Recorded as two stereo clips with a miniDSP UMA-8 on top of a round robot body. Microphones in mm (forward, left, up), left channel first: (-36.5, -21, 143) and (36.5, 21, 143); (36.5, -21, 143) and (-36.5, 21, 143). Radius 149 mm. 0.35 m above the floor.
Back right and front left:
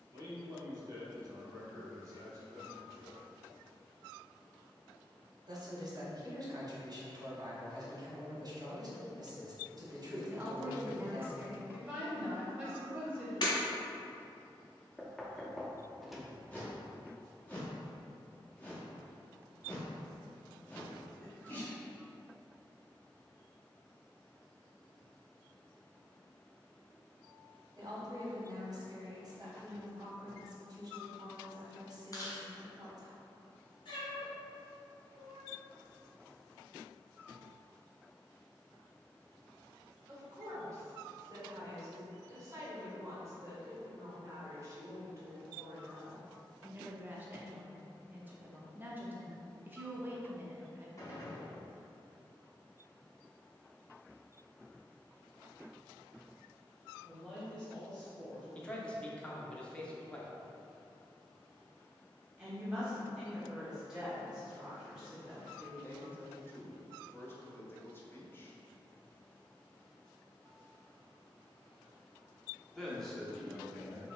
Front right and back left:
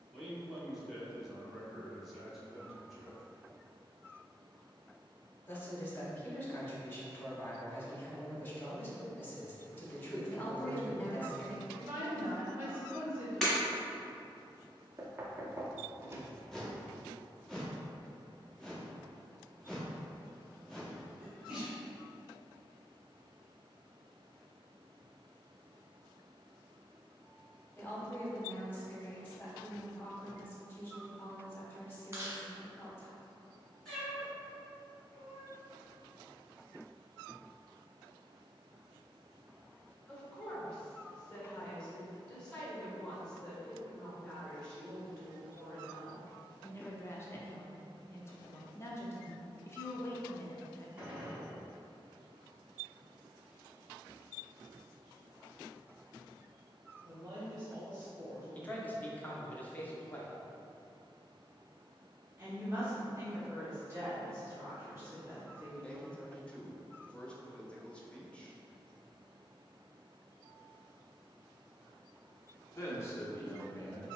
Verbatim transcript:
Wayne Fleming's death is on record as accidental trip. Lesson is that Peter's contribution to our Bible has become one of the strongest witnesses to the truth of the Word of God. Fine enough, I suppose it is. All three of them now experience that kind of awkwardness which usually follows after a serious and difficult time. Of course, said Hyacinth, deciding at once that it would not matter if she only took the floor and hell. I never grudged anyone, answered the knight. Now, gentlemen, if you will wait a minute, I He tried to speak calmly, but his face was white. And you mustn't think of her as dead, Missus Rogers, said Beth. They played with her too. First political speech. Then, said the young man,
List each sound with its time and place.
0.1 s a man speaking: 60° left, 1.6 m
5.5 s a man speaking: 30° left, 1.5 m
10.3 s a woman speaking: 5° left, 0.8 m
11.7 s a woman speaking: 90° left, 1.9 m
13.4 s breaking glass: 115° right, 1.4 m
15.0 s knocking: 120° left, 0.8 m
16.5 s a whoosh: 105° right, 1.5 m
21.2 s a sneeze: 145° right, 1.4 m
27.8 s a woman speaking: 25° left, 1.5 m
32.1 s chewing: 165° right, 1.5 m
33.9 s a cat meowing: 115° right, 1.6 m
40.1 s a woman speaking: 40° left, 1.6 m
46.6 s a woman speaking: 15° right, 0.9 m
51.0 s a gunshot: 140° right, 1.5 m
57.0 s a woman speaking: 110° left, 1.5 m
58.5 s a man speaking: 85° right, 1.0 m
62.4 s a woman speaking: 110° left, 1.6 m
65.8 s a man speaking: 100° right, 1.0 m
72.8 s a man speaking: 65° right, 1.0 m